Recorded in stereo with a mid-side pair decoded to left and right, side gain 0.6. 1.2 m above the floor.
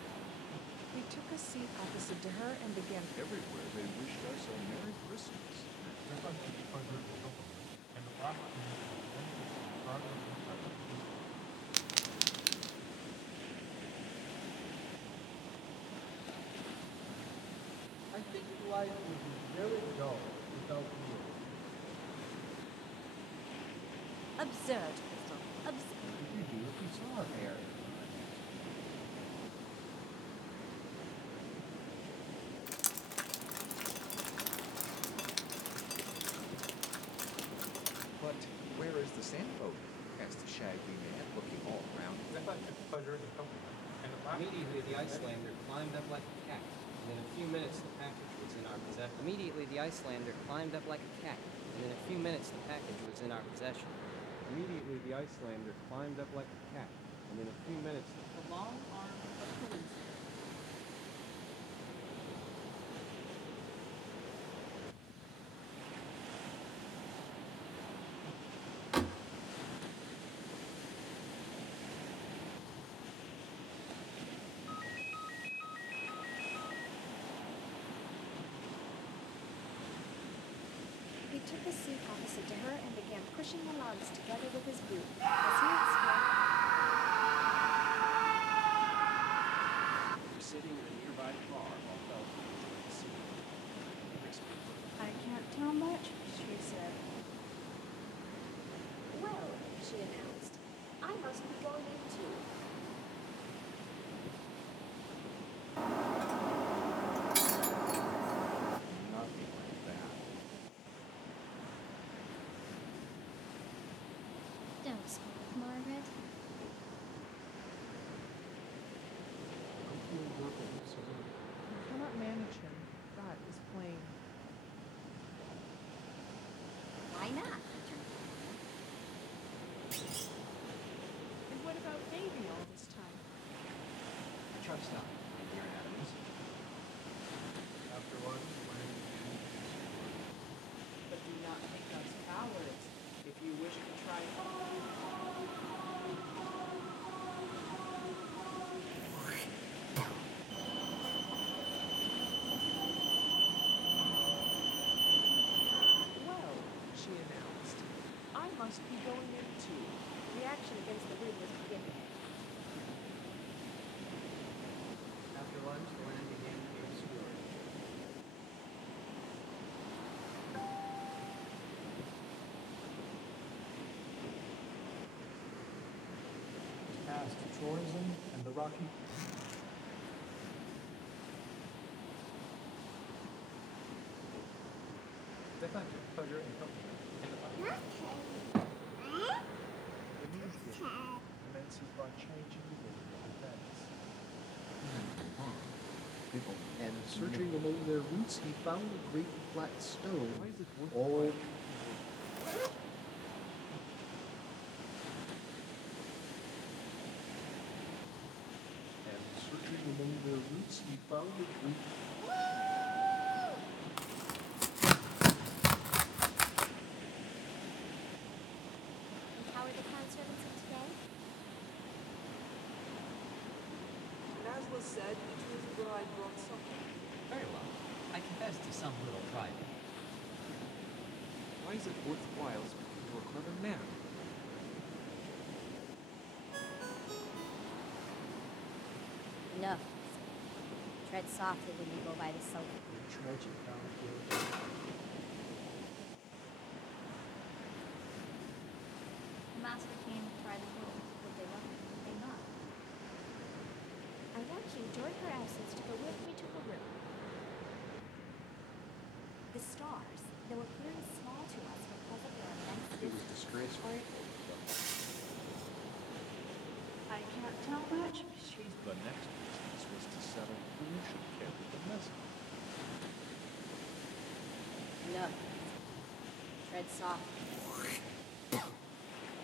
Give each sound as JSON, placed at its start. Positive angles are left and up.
{"t": 0.9, "sound": "a woman speaking", "azimuth_deg": -65, "distance_m": 0.8}
{"t": 3.2, "sound": "a man speaking", "azimuth_deg": 10, "distance_m": 1.4}
{"t": 6.1, "sound": "a man speaking", "azimuth_deg": -40, "distance_m": 5.0}
{"t": 11.7, "sound": "a pop", "azimuth_deg": -65, "distance_m": 0.5}
{"t": 18.1, "sound": "a man speaking", "azimuth_deg": -65, "distance_m": 4.0}
{"t": 24.4, "sound": "a woman speaking", "azimuth_deg": -30, "distance_m": 0.8}
{"t": 26.0, "sound": "a man speaking", "azimuth_deg": -35, "distance_m": 4.5}
{"t": 32.7, "sound": "dripping", "azimuth_deg": 15, "distance_m": 1.2}
{"t": 38.2, "sound": "a man speaking", "azimuth_deg": 60, "distance_m": 1.1}
{"t": 42.3, "sound": "a man speaking", "azimuth_deg": 50, "distance_m": 3.0}
{"t": 44.3, "sound": "a man speaking", "azimuth_deg": -65, "distance_m": 4.0}
{"t": 49.2, "sound": "a man speaking", "azimuth_deg": -50, "distance_m": 0.5}
{"t": 54.5, "sound": "a man speaking", "azimuth_deg": -25, "distance_m": 0.6}
{"t": 58.4, "sound": "a woman speaking", "azimuth_deg": -25, "distance_m": 3.0}
{"t": 68.9, "sound": "a door slam", "azimuth_deg": -25, "distance_m": 1.2}
{"t": 74.7, "sound": "a ringtone", "azimuth_deg": 20, "distance_m": 0.9}
{"t": 81.3, "sound": "a woman speaking", "azimuth_deg": 35, "distance_m": 2.0}
{"t": 85.2, "sound": "a scream", "azimuth_deg": -65, "distance_m": 0.7}
{"t": 90.3, "sound": "a man speaking", "azimuth_deg": -50, "distance_m": 2.5}
{"t": 95.0, "sound": "a woman speaking", "azimuth_deg": 50, "distance_m": 1.9}
{"t": 99.1, "sound": "a woman speaking", "azimuth_deg": -50, "distance_m": 4.0}
{"t": 105.8, "sound": "breaking glass", "azimuth_deg": -20, "distance_m": 1.5}
{"t": 108.9, "sound": "a man speaking", "azimuth_deg": -55, "distance_m": 1.0}
{"t": 114.8, "sound": "a woman speaking", "azimuth_deg": -10, "distance_m": 1.3}
{"t": 119.9, "sound": "a man speaking", "azimuth_deg": -70, "distance_m": 3.0}
{"t": 121.7, "sound": "a woman speaking", "azimuth_deg": 40, "distance_m": 0.6}
{"t": 127.1, "sound": "a woman speaking", "azimuth_deg": -5, "distance_m": 2.5}
{"t": 129.9, "sound": "a clunk", "azimuth_deg": -40, "distance_m": 4.0}
{"t": 131.5, "sound": "a woman speaking", "azimuth_deg": 45, "distance_m": 0.9}
{"t": 134.5, "sound": "a man speaking", "azimuth_deg": 65, "distance_m": 3.0}
{"t": 137.9, "sound": "a man speaking", "azimuth_deg": -45, "distance_m": 4.5}
{"t": 141.1, "sound": "a woman speaking", "azimuth_deg": 70, "distance_m": 2.5}
{"t": 144.4, "sound": "an alarm", "azimuth_deg": -50, "distance_m": 4.5}
{"t": 148.9, "sound": "throat clearing", "azimuth_deg": -40, "distance_m": 5.0}
{"t": 150.5, "sound": "a fire alarm", "azimuth_deg": -25, "distance_m": 3.0}
{"t": 156.2, "sound": "a woman speaking", "azimuth_deg": 55, "distance_m": 0.9}
{"t": 160.3, "sound": "a woman speaking", "azimuth_deg": 45, "distance_m": 1.0}
{"t": 165.3, "sound": "a man speaking", "azimuth_deg": -60, "distance_m": 4.5}
{"t": 170.5, "sound": "a guitar", "azimuth_deg": 25, "distance_m": 0.5}
{"t": 176.9, "sound": "a man speaking", "azimuth_deg": 10, "distance_m": 2.5}
{"t": 179.1, "sound": "a zipper", "azimuth_deg": 65, "distance_m": 0.5}
{"t": 185.6, "sound": "a man speaking", "azimuth_deg": 35, "distance_m": 1.6}
{"t": 187.6, "sound": "a child speaking", "azimuth_deg": -30, "distance_m": 0.5}
{"t": 190.2, "sound": "a man speaking", "azimuth_deg": -60, "distance_m": 3.0}
{"t": 194.8, "sound": "a man speaking", "azimuth_deg": 30, "distance_m": 1.9}
{"t": 196.8, "sound": "a man speaking", "azimuth_deg": 0, "distance_m": 2.0}
{"t": 200.3, "sound": "a man speaking", "azimuth_deg": 70, "distance_m": 0.5}
{"t": 202.1, "sound": "a zipper", "azimuth_deg": -10, "distance_m": 1.3}
{"t": 209.1, "sound": "a man speaking", "azimuth_deg": 70, "distance_m": 3.0}
{"t": 212.2, "sound": "a shout", "azimuth_deg": -20, "distance_m": 2.0}
{"t": 214.0, "sound": "tearing paper", "azimuth_deg": 5, "distance_m": 0.8}
{"t": 219.4, "sound": "a woman speaking", "azimuth_deg": -65, "distance_m": 0.7}
{"t": 224.3, "sound": "a woman speaking", "azimuth_deg": -45, "distance_m": 4.5}
{"t": 227.3, "sound": "a man speaking", "azimuth_deg": -25, "distance_m": 3.5}
{"t": 231.6, "sound": "a man speaking", "azimuth_deg": -10, "distance_m": 1.8}
{"t": 236.5, "sound": "a ringtone", "azimuth_deg": -65, "distance_m": 3.5}
{"t": 239.5, "sound": "a woman speaking", "azimuth_deg": 0, "distance_m": 0.6}
{"t": 242.9, "sound": "a man speaking", "azimuth_deg": -40, "distance_m": 2.5}
{"t": 244.3, "sound": "a gunshot", "azimuth_deg": 35, "distance_m": 2.5}
{"t": 249.5, "sound": "a woman speaking", "azimuth_deg": 25, "distance_m": 2.5}
{"t": 254.3, "sound": "a woman speaking", "azimuth_deg": 40, "distance_m": 1.1}
{"t": 259.5, "sound": "a woman speaking", "azimuth_deg": 45, "distance_m": 2.0}
{"t": 263.0, "sound": "a man speaking", "azimuth_deg": 65, "distance_m": 1.7}
{"t": 264.7, "sound": "frying", "azimuth_deg": -60, "distance_m": 4.0}
{"t": 267.1, "sound": "a woman speaking", "azimuth_deg": -25, "distance_m": 3.5}
{"t": 268.8, "sound": "a man speaking", "azimuth_deg": -40, "distance_m": 0.8}
{"t": 275.0, "sound": "a woman speaking", "azimuth_deg": -5, "distance_m": 2.0}
{"t": 277.4, "sound": "throat clearing", "azimuth_deg": 35, "distance_m": 1.7}